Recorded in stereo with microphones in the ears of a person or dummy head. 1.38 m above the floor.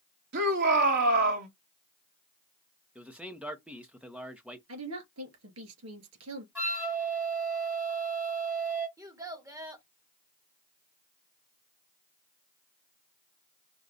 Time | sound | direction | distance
0.3 | a shout | 60° right (ahead or behind) | 1.3 m
3.0 | a man speaking | 5° right (ahead or behind) | 0.6 m
4.7 | a woman speaking | 85° right | 2.5 m
6.5 | a flute | 10° right (ahead or behind) | 1.4 m
9.0 | a child speaking | 20° right (ahead or behind) | 1.1 m